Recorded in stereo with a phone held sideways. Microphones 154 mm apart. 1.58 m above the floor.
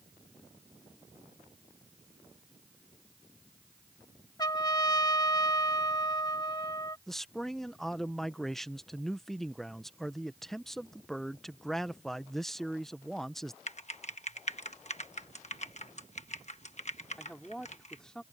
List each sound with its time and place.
4.4 s a trumpet: 25° left (ahead or behind)
7.1 s a man speaking: 5° left (ahead or behind)
13.7 s typing on a keyboard: 50° left (ahead or behind)
17.2 s a man speaking: 5° left (ahead or behind)